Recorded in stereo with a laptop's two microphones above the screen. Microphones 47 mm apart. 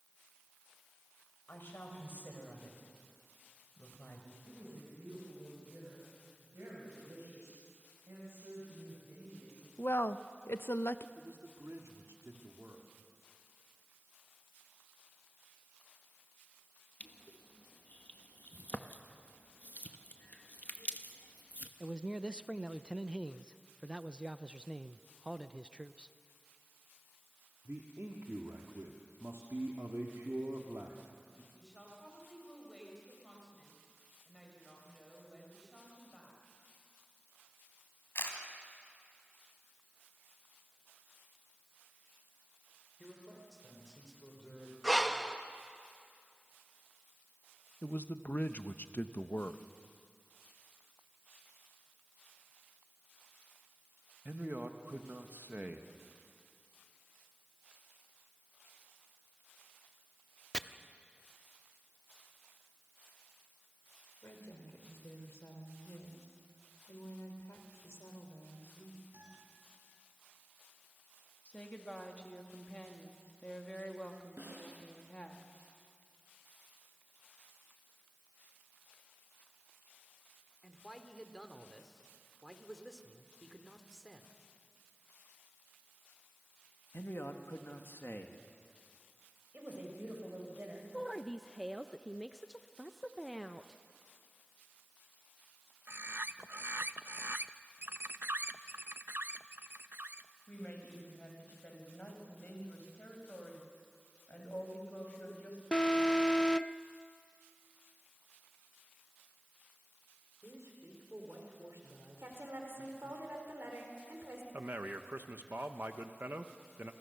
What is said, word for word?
I shall consider of it, replied he. It was a beautiful dinner, very delicious, and it served me daily. Well, it's a lucky... It was the bridge which did the work. It was near this spring that Lieutenant Haynes, for that was the officer's name, halted his troops. The ink you write with must be of a pure black. We shall probably go away to the continent, and I do not know when we shall come back. He reflects then, seems to observe. It was the bridge which did the work. Henriot could not say. Frederick has been seven years, and when I packed to settle there, say goodbye to your companions. They are very welcome to the attack. And why he had done all this, why he was listening, he could not have said. Henriot could not say. It was a beautiful little dinner. What are these hails that he makes such a fuss about? We might even have to spend the night in dangerous territory, and all because of just... These faithful white horse guys. Captain Levison folded up the letter and placed... A merrier Christmas, Bob, my good fellow, than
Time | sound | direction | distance
1.5 | a woman speaking | 45° left (ahead or behind) | 5.5 m
4.5 | a woman speaking | 85° right | 6 m
9.8 | a woman speaking | 60° left (ahead or behind) | 0.8 m
11.2 | a man speaking | 80° right | 2.5 m
17.0 | crushing | 35° left (ahead or behind) | 1.4 m
21.8 | a man speaking | 20° right (ahead or behind) | 0.6 m
27.6 | a man speaking | 80° right | 1.9 m
31.5 | a woman speaking | 5° right (ahead or behind) | 4.5 m
38.1 | a camera shutter | 75° left (ahead or behind) | 2.5 m
43.0 | a man speaking | 5° right (ahead or behind) | 4.5 m
44.8 | breathing | 15° right (ahead or behind) | 1.4 m
47.8 | a man speaking | 45° left (ahead or behind) | 0.7 m
54.2 | a man speaking | 50° right (ahead or behind) | 1.5 m
60.5 | chopping | 15° left (ahead or behind) | 0.9 m
64.2 | a woman speaking | 85° left | 4 m
69.1 | a guitar | 65° right (ahead or behind) | 9.5 m
71.5 | a woman speaking | 35° left (ahead or behind) | 1.8 m
74.4 | a snare drum | 50° right (ahead or behind) | 4.5 m
80.6 | a man speaking | 10° left (ahead or behind) | 2.5 m
86.9 | a man speaking | 55° left (ahead or behind) | 1.6 m
89.5 | a woman speaking | 50° right (ahead or behind) | 6 m
90.9 | a woman speaking | centre (ahead or behind) | 0.7 m
95.9 | a bird | 55° right (ahead or behind) | 0.7 m
100.5 | a woman speaking | 35° left (ahead or behind) | 5.5 m
105.7 | an alarm | 15° left (ahead or behind) | 0.5 m
110.4 | a man speaking | 80° right | 4.5 m
112.2 | a woman speaking | 70° right (ahead or behind) | 4 m
114.5 | a man speaking | 55° right (ahead or behind) | 1.1 m